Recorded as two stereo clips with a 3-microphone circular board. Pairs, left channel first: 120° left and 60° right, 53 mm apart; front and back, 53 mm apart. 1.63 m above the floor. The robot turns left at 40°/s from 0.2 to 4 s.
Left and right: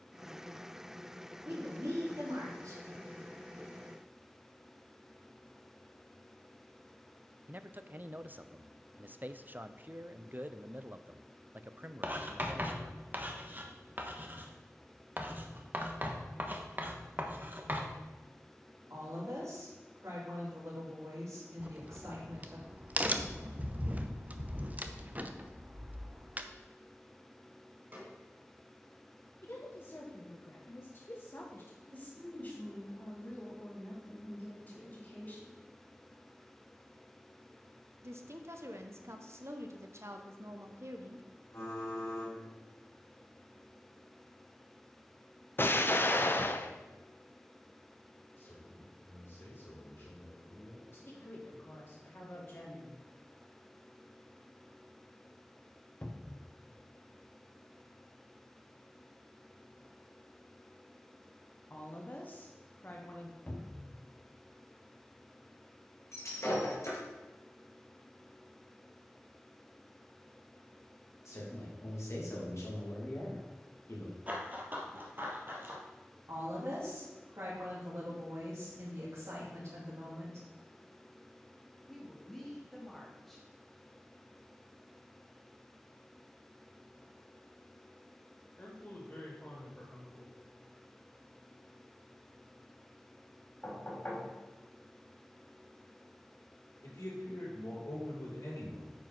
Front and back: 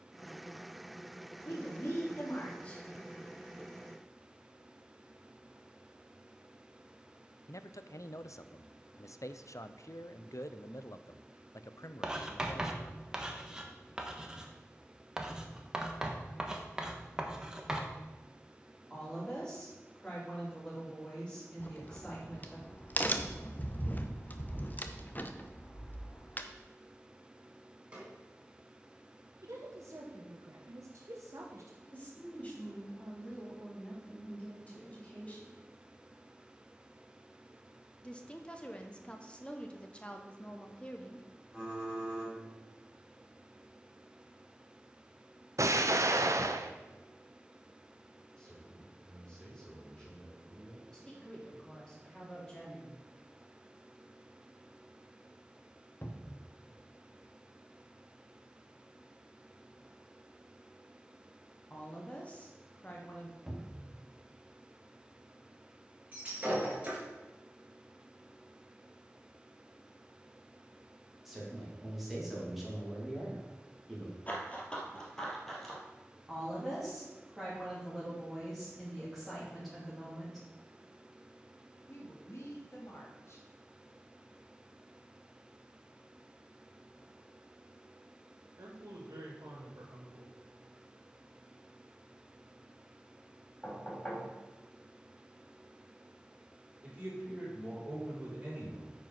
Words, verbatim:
Quindi meet March. He never took any notice of them, and his face shone pure and good in the middle of them, like a primrose in the hedge. All of us? Cried one of the little boys in the excitement of He doesn't deserve your regret. He was too selfish to... The Spanish women are little or nothing indebted to education. Distinct utterance comes slowly to the child with normal hearing. Speak Greek, of course, but how about German? All of us? Cried one of them. Certainly. Only say so and we shall know where we are. He moved. All of us? Cried one of the little boys in the excitement of the moment. We will lead the march. Ursula was very fond of her uncle. If he appeared more open with anyone,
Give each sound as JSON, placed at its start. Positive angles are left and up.
{"t": 1.4, "sound": "a woman speaking", "azimuth_deg": -15, "distance_m": 3.5}
{"t": 7.5, "sound": "a man speaking", "azimuth_deg": -10, "distance_m": 0.5}
{"t": 12.0, "sound": "writing", "azimuth_deg": -105, "distance_m": 1.1}
{"t": 18.9, "sound": "a woman speaking", "azimuth_deg": -75, "distance_m": 3.0}
{"t": 21.6, "sound": "a crack", "azimuth_deg": -25, "distance_m": 0.7}
{"t": 27.9, "sound": "a snare drum", "azimuth_deg": -115, "distance_m": 4.0}
{"t": 29.4, "sound": "a woman speaking", "azimuth_deg": 160, "distance_m": 1.2}
{"t": 31.8, "sound": "a woman speaking", "azimuth_deg": 65, "distance_m": 4.0}
{"t": 38.0, "sound": "a woman speaking", "azimuth_deg": -70, "distance_m": 0.8}
{"t": 41.5, "sound": "typing on a keyboard", "azimuth_deg": 100, "distance_m": 4.0}
{"t": 45.6, "sound": "an explosion", "azimuth_deg": 165, "distance_m": 0.7}
{"t": 48.4, "sound": "a man speaking", "azimuth_deg": 75, "distance_m": 5.0}
{"t": 50.9, "sound": "a woman speaking", "azimuth_deg": 75, "distance_m": 3.5}
{"t": 56.0, "sound": "a cupboard door", "azimuth_deg": 50, "distance_m": 0.9}
{"t": 61.7, "sound": "a woman speaking", "azimuth_deg": 65, "distance_m": 1.0}
{"t": 63.5, "sound": "a cupboard door", "azimuth_deg": 95, "distance_m": 1.2}
{"t": 66.1, "sound": "breaking glass", "azimuth_deg": 115, "distance_m": 4.5}
{"t": 71.2, "sound": "a man speaking", "azimuth_deg": 90, "distance_m": 3.0}
{"t": 74.3, "sound": "running footsteps", "azimuth_deg": -30, "distance_m": 1.9}
{"t": 76.3, "sound": "a woman speaking", "azimuth_deg": -90, "distance_m": 2.5}
{"t": 81.9, "sound": "a woman speaking", "azimuth_deg": 30, "distance_m": 2.5}
{"t": 88.6, "sound": "a man speaking", "azimuth_deg": 175, "distance_m": 2.0}
{"t": 93.6, "sound": "knocking", "azimuth_deg": 65, "distance_m": 4.0}
{"t": 96.8, "sound": "a man speaking", "azimuth_deg": 115, "distance_m": 5.0}